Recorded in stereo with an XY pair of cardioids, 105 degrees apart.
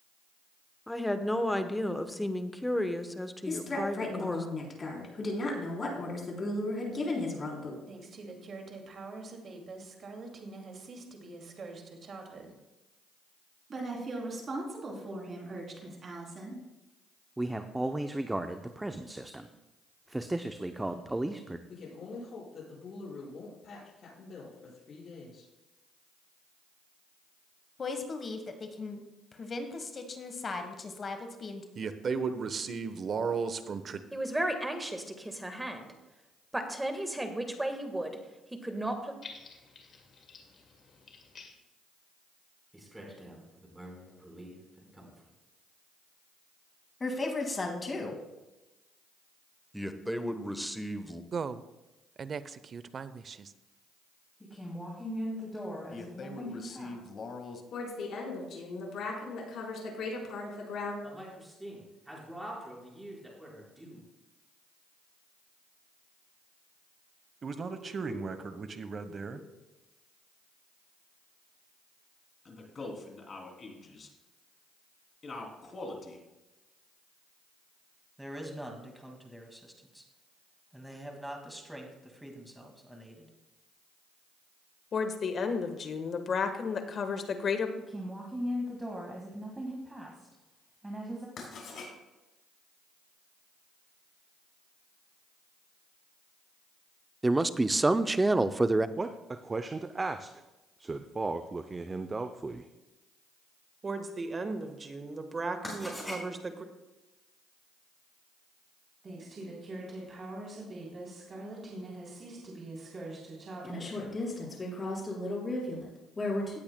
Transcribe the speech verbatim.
I had no idea of seeming curious as to This your threat private frightened the goals. long-necked guard, who did not know what orders the Brulur had given his Rumbu. Thanks to the curative powers of Apis, Scarlatina has ceased to be a scourge to childhood. But I feel responsible for him, urged Miss Allison. We have always regarded the present system, facetiously called police per- We can only hope that the Boolaroo won't patch Captain Bill for three days. Boys believe that they can prevent the stitch in the side, which is liable to be... In- Yet they would receive laurels from... Tra- he was very anxious to kiss her hand, but turn his head which way he would, he could not... Pl- he stretched out with mirth, relief, and comfort. Her favorite son, too. Yet they would receive... Go and execute my wishes. He came walking in the door as Yet they would receive laurels. Towards the end of June, the bracken that covers the greater part of the ground, unlike her sting, has robbed her of the years that were her due. It was not a cheering record which he read there. And the gulf in our ages, in our quality. There is none to come to their assistance, and they have not the strength to free themselves unaided. Towards the end of June, the bracken that covers the greater... He came walking in the door as if nothing had passed, and at his... There must be some channel for their... What a question to ask, said Falk, looking at him doubtfully. Towards the end of June, the bracken that covers the... Thanks to the curative powers of Apis, Scarlatina has ceased to be a scourge to childhood. In a short distance, we crossed a little rivulet, where were two...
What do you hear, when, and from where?
0.9 s a woman speaking: 5° left, 0.9 m
3.5 s a woman speaking: 35° left, 3.5 m
7.9 s a woman speaking: 45° right, 2 m
13.7 s a woman speaking: 35° right, 3.5 m
17.4 s a man speaking: 10° right, 0.6 m
21.7 s a woman speaking: 50° left, 5.5 m
27.8 s a woman speaking: 35° left, 1.2 m
31.8 s a man speaking: 45° right, 0.9 m
34.1 s a man speaking: 10° right, 1.5 m
39.2 s keys jangling: 50° left, 1.8 m
42.7 s a man speaking: 10° right, 4 m
47.0 s a woman speaking: 30° left, 2 m
49.7 s a man speaking: 5° right, 1.0 m
51.3 s a woman speaking: 40° right, 0.5 m
54.4 s a woman speaking: 10° left, 2.5 m
55.9 s a man speaking: 45° left, 1.6 m
57.7 s a woman speaking: 65° left, 4 m
61.0 s a man speaking: 5° right, 4.5 m
67.4 s a man speaking: 40° right, 1.0 m
72.5 s a man speaking: 35° left, 3 m
78.2 s a man speaking: 5° right, 2.0 m
84.9 s a woman speaking: 45° left, 1.3 m
87.8 s a woman speaking: 15° right, 1.7 m
91.4 s writing: 60° left, 4 m
97.2 s a man speaking: 15° right, 0.5 m
99.0 s a man speaking: 25° right, 0.5 m
103.8 s a woman speaking: 30° right, 1.4 m
105.6 s writing: 10° left, 4.5 m
109.0 s a woman speaking: 35° right, 3.5 m
113.6 s a woman speaking: 25° left, 4.5 m